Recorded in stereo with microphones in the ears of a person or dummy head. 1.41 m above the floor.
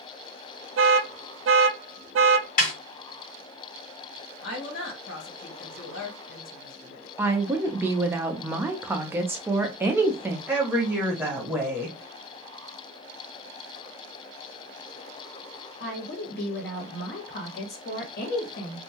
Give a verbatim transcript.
I will not prosecute the jeweler. I wouldn't be without my pockets for anything. Every year that way. I wouldn't be without my pockets for anything.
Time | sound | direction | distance
0.8 | an alarm | 80° right | 0.5 m
2.6 | a snare drum | 50° left (ahead or behind) | 1.3 m
4.4 | a woman speaking | 80° left | 1.5 m
7.2 | a woman speaking | 10° right (ahead or behind) | 0.6 m
10.5 | a woman speaking | 10° right (ahead or behind) | 1.1 m
15.8 | a woman speaking | 70° left (ahead or behind) | 1.3 m